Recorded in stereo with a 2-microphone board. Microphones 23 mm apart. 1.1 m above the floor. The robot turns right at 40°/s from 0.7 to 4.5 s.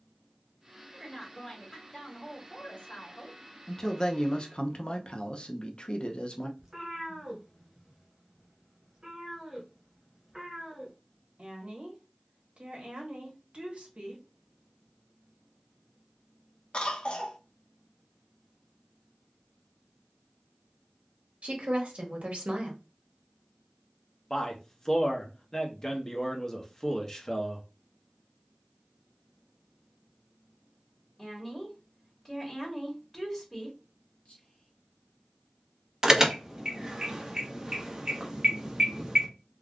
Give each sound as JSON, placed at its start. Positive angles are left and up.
{"t": 0.9, "sound": "a woman speaking", "azimuth_deg": 5, "distance_m": 1.8}
{"t": 3.7, "sound": "a man speaking", "azimuth_deg": 20, "distance_m": 0.6}
{"t": 6.6, "sound": "a cat meowing", "side_deg": -20, "distance_m": 1.2}
{"t": 11.4, "sound": "a woman speaking", "side_deg": -60, "distance_m": 1.3}
{"t": 16.7, "sound": "a cough", "side_deg": 45, "distance_m": 0.6}
{"t": 21.4, "sound": "a woman speaking", "side_deg": -65, "distance_m": 1.0}
{"t": 24.3, "sound": "a man speaking", "side_deg": 25, "distance_m": 0.7}
{"t": 31.2, "sound": "a woman speaking", "side_deg": 5, "distance_m": 1.3}
{"t": 34.2, "sound": "whispering", "side_deg": 60, "distance_m": 1.5}
{"t": 36.0, "sound": "an alarm", "side_deg": -25, "distance_m": 0.7}